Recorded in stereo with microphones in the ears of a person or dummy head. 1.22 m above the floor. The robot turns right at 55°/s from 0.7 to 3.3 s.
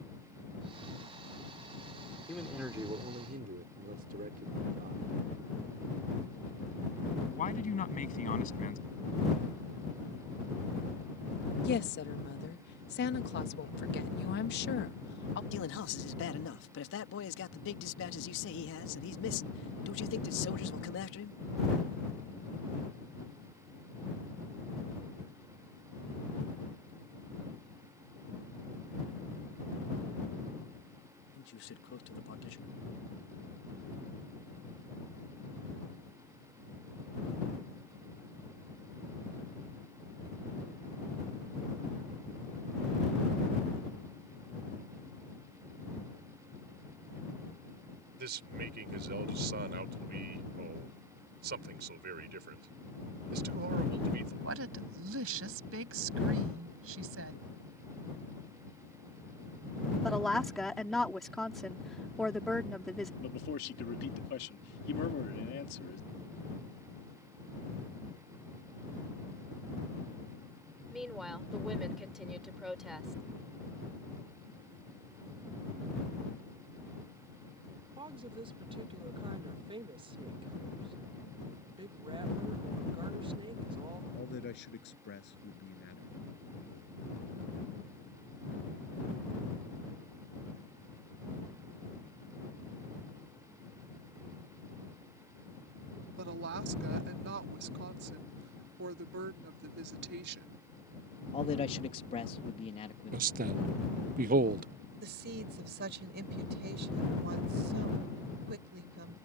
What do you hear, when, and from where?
2.3 s a man speaking: 165° left; by 5.0 s 140° right
7.4 s a man speaking: 50° left (ahead or behind)
11.6 s a woman speaking: 60° left (ahead or behind)
15.5 s a man speaking: 80° left
31.3 s a man speaking: 70° left (ahead or behind)
48.2 s a man speaking: 45° right (ahead or behind)
54.4 s a woman speaking: 85° right
60.0 s a woman speaking: 10° left (ahead or behind)
63.2 s a man speaking: 50° left (ahead or behind)
70.9 s a woman speaking: 5° left (ahead or behind)
78.0 s a woman speaking: 20° right (ahead or behind)
84.1 s a man speaking: 70° left (ahead or behind)
96.2 s a woman speaking: 50° right (ahead or behind)
101.3 s a man speaking: 25° left (ahead or behind)
103.1 s a man speaking: 35° right (ahead or behind)
105.0 s a woman speaking: 50° right (ahead or behind)